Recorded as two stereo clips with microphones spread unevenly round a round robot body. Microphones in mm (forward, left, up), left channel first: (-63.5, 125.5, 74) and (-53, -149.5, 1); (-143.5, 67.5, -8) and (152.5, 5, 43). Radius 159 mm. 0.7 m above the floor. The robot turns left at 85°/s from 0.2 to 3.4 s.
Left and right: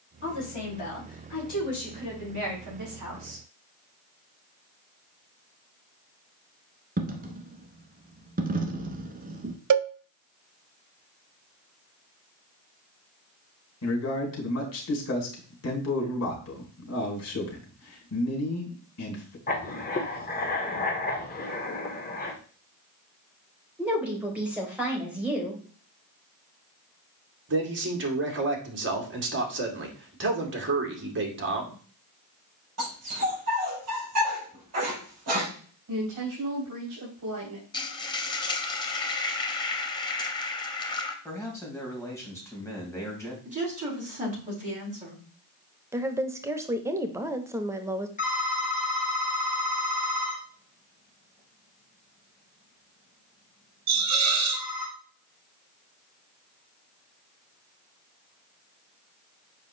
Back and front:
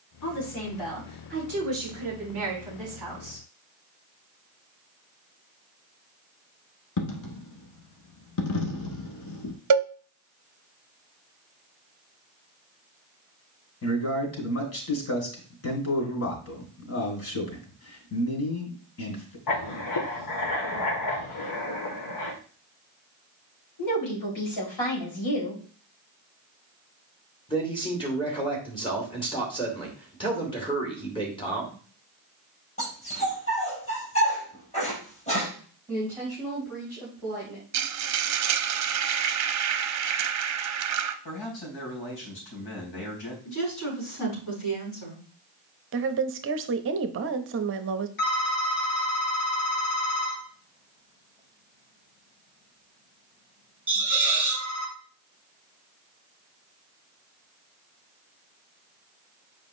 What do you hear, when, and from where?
0.2 s a woman speaking: 135° left, 5 m; by 3.4 s 135° right, 5 m
7.0 s a dropped coin: 155° right, 1.2 m
9.7 s a cowbell: 55° right, 0.6 m
13.8 s a man speaking: 130° left, 2.5 m
19.5 s writing: 155° left, 1.6 m
23.8 s a woman speaking: 170° right, 3 m
27.5 s a man speaking: 120° right, 2.5 m
32.8 s a dog barking: 120° right, 5.5 m
35.9 s a woman speaking: 105° right, 3 m
37.7 s frying: 10° left, 0.8 m
41.2 s a man speaking: 175° left, 3.5 m
43.5 s a woman speaking: 150° right, 5.5 m
45.9 s a woman speaking: 40° right, 0.8 m
48.2 s a phone ringing: 155° left, 2.5 m
53.9 s a hiss: 100° right, 2 m